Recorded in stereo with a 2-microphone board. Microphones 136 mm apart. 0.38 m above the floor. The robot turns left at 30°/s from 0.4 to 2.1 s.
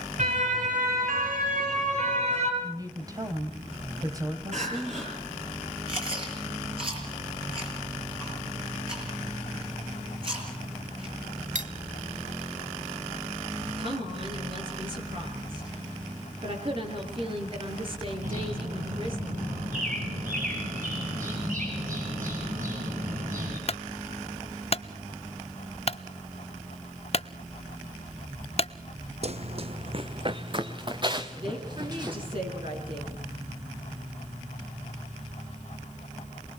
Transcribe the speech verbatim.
You can tell him it's over. Come on, and let's be surprised. But I could not help feeling that on this day of days he would be risen. It ain't for you to say what I think.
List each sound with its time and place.
0.2 s a siren: 60° right (ahead or behind), 7 m; by 2.5 s 55° right (ahead or behind), 5.5 m
2.6 s a woman speaking: 25° right (ahead or behind), 2.5 m
4.5 s crying: 60° right (ahead or behind), 8 m
5.9 s chewing: 40° right (ahead or behind), 6.5 m
11.6 s cutlery clinking: 65° right (ahead or behind), 0.9 m
13.8 s a woman speaking: 40° right (ahead or behind), 6 m
18.2 s a bird: 70° right (ahead or behind), 7.5 m
23.7 s a clunk: 50° left (ahead or behind), 0.6 m
29.2 s running footsteps: 55° right (ahead or behind), 0.6 m; by 32.4 s 30° right (ahead or behind), 3 m
31.4 s a woman speaking: 40° right (ahead or behind), 5.5 m